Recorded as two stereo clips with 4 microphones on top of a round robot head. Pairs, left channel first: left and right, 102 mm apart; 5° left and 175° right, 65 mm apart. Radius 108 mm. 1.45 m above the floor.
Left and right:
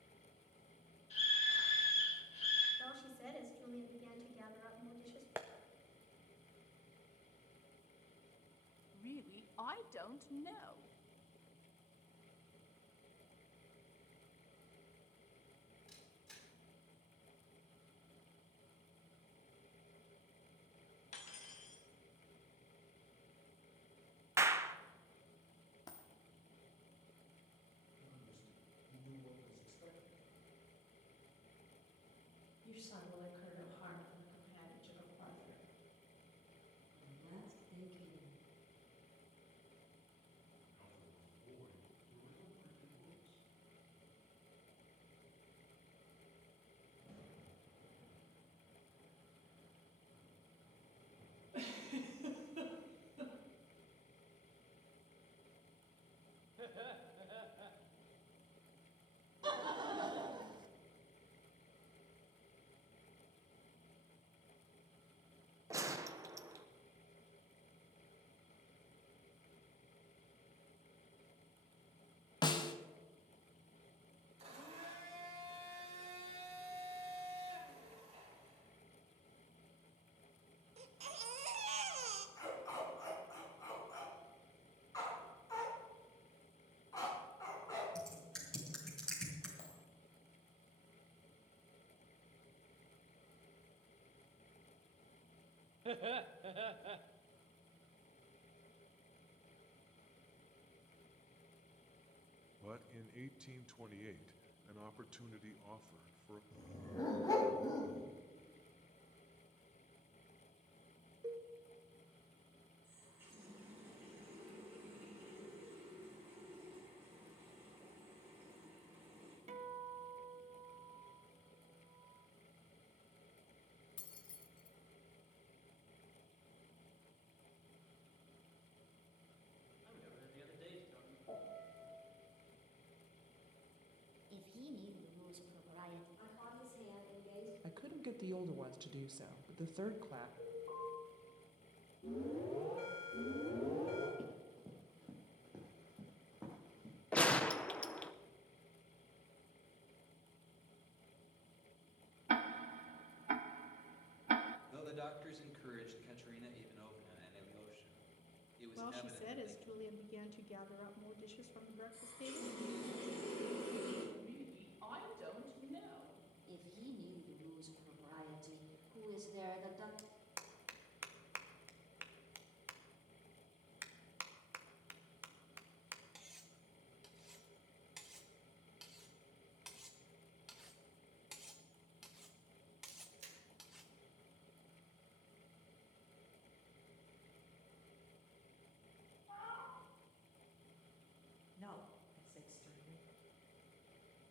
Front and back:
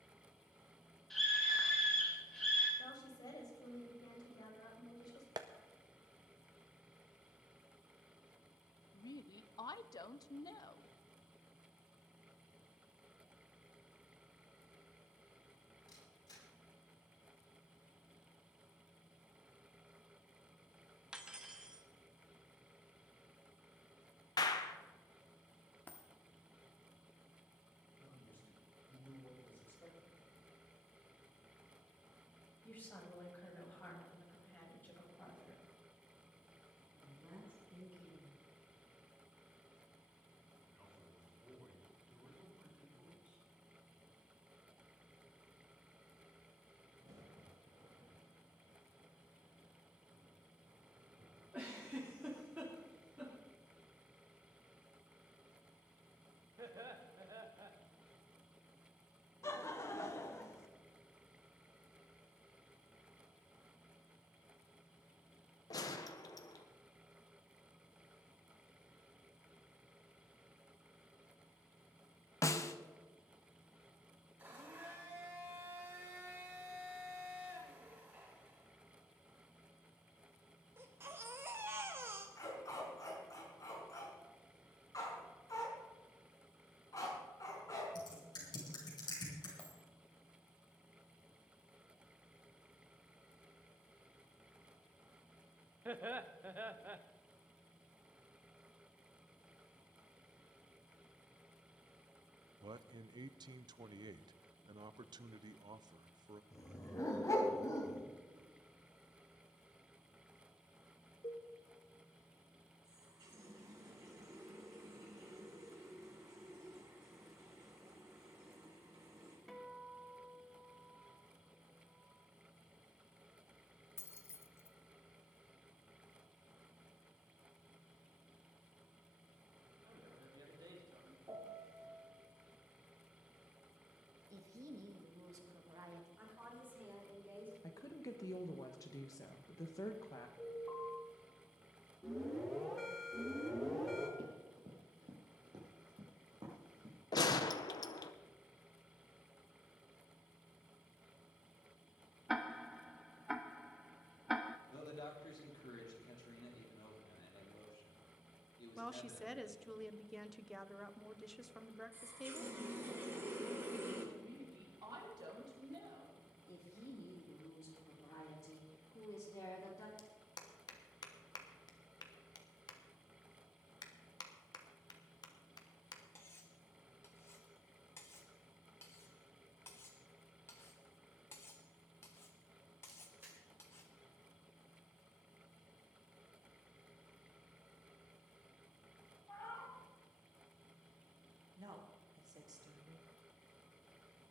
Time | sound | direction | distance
1.1 | a scream | 85° left | 2.5 m
2.8 | a woman speaking | 5° left | 7 m
5.4 | tapping | 165° right | 0.5 m
8.9 | a woman speaking | 20° left | 0.7 m
15.9 | a camera shutter | 10° left | 8.5 m
21.1 | cutlery clinking | 105° left | 1.2 m
24.4 | a clap | 25° right | 1.0 m
25.9 | a dropped coin | 50° left | 1.1 m
28.0 | a man speaking | 60° left | 8 m
32.6 | a woman speaking | 65° left | 7.5 m
36.9 | a woman speaking | 110° right | 6.5 m
40.6 | a man speaking | 105° left | 7.5 m
47.0 | a crack | 175° left | 6 m
51.5 | a giggle | 105° right | 3.5 m
56.6 | laughter | 140° right | 1.5 m
59.4 | laughter | 50° right | 1.6 m
65.7 | a gunshot | 30° right | 1.1 m
72.4 | a snare drum | 40° left | 1.2 m
74.4 | a blender | 115° right | 6 m
80.8 | a baby crying | 115° right | 0.8 m
82.4 | a dog barking | 35° left | 6.5 m
88.0 | typing on a keyboard | 5° left | 4.5 m
89.6 | a dropped coin | 70° left | 3.5 m
95.8 | laughter | 115° right | 0.6 m
102.6 | a man speaking | 175° right | 0.6 m
106.5 | a dog barking | 35° left | 3 m
111.2 | a cowbell | 35° right | 1.1 m
112.8 | a running tap | 160° right | 6.5 m
119.5 | a guitar | 90° right | 1.2 m
124.0 | keys jangling | 50° left | 1.0 m
129.8 | a man speaking | 175° left | 4 m
131.3 | a piano | 140° left | 3 m
134.3 | a woman speaking | 130° right | 1.8 m
136.2 | a woman speaking | 120° left | 6 m
137.6 | a woman speaking | 45° right | 1.1 m
140.4 | an alarm | 80° left | 7 m
142.0 | an alarm | 90° left | 6.5 m
144.2 | running footsteps | 175° right | 2.5 m
147.1 | a gunshot | 10° left | 0.6 m
152.3 | ticking | 95° right | 0.5 m
154.7 | a man speaking | straight ahead | 3.5 m
158.8 | a woman speaking | 95° left | 1.1 m
161.9 | a running tap | 125° left | 4.5 m
164.1 | a woman speaking | 160° right | 5 m
166.5 | a woman speaking | 40° right | 4 m
170.0 | a clap | 20° right | 1.1 m
176.2 | cutlery clinking | 5° right | 0.5 m
182.8 | a camera shutter | 110° right | 2 m
189.3 | a cat meowing | 55° left | 4.5 m
191.6 | a woman speaking | 165° left | 1.6 m